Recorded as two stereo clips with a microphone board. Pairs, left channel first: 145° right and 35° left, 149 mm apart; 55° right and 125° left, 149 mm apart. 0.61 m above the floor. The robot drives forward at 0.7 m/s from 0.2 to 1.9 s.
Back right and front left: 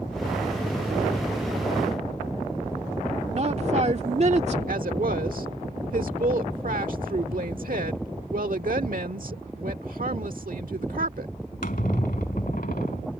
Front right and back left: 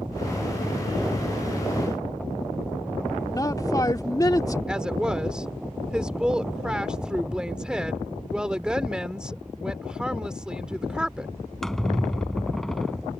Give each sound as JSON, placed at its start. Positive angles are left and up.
{"t": 3.3, "sound": "a woman speaking", "azimuth_deg": 5}
{"t": 4.7, "sound": "a woman speaking", "azimuth_deg": 40}
{"t": 11.6, "sound": "a squeak", "azimuth_deg": -145}